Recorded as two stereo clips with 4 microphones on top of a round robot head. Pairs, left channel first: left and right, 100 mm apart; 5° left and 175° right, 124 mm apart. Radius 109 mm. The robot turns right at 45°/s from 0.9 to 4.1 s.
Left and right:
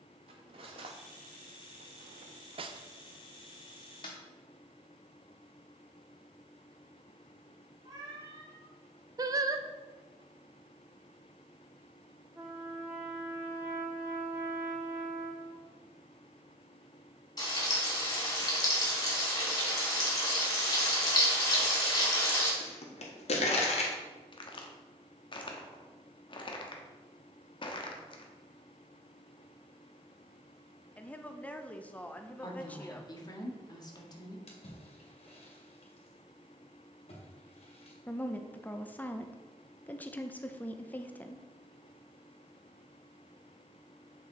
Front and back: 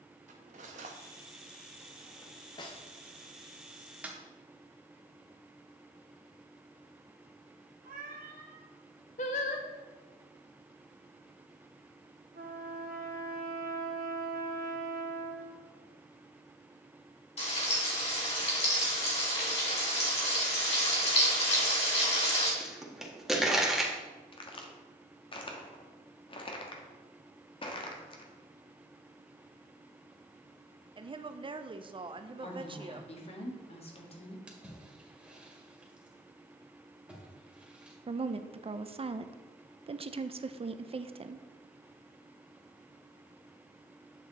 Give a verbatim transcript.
And him of nearly saw, and him of Are you Vecchio. happy, friend? Asked D'Artagnan. For a moment the girl was silent. Then she turned swiftly and faced him.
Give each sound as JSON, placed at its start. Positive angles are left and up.
{"t": 0.3, "sound": "cutlery clinking", "azimuth_deg": -135, "distance_m": 0.6}
{"t": 4.0, "sound": "a snare drum", "azimuth_deg": 110, "distance_m": 0.6}
{"t": 7.8, "sound": "a cat meowing", "azimuth_deg": -155, "distance_m": 1.1}
{"t": 9.2, "sound": "singing", "azimuth_deg": -35, "distance_m": 0.6}
{"t": 12.3, "sound": "a trumpet", "azimuth_deg": -170, "distance_m": 0.9}
{"t": 17.4, "sound": "frying", "azimuth_deg": 40, "distance_m": 3.5}
{"t": 22.6, "sound": "a pop", "azimuth_deg": 95, "distance_m": 1.5}
{"t": 24.3, "sound": "a crack", "azimuth_deg": 50, "distance_m": 1.2}
{"t": 31.0, "sound": "a woman speaking", "azimuth_deg": 160, "distance_m": 0.7}
{"t": 32.4, "sound": "a woman speaking", "azimuth_deg": 40, "distance_m": 1.9}
{"t": 34.5, "sound": "a splash", "azimuth_deg": 100, "distance_m": 2.5}
{"t": 38.1, "sound": "a woman speaking", "azimuth_deg": 160, "distance_m": 0.6}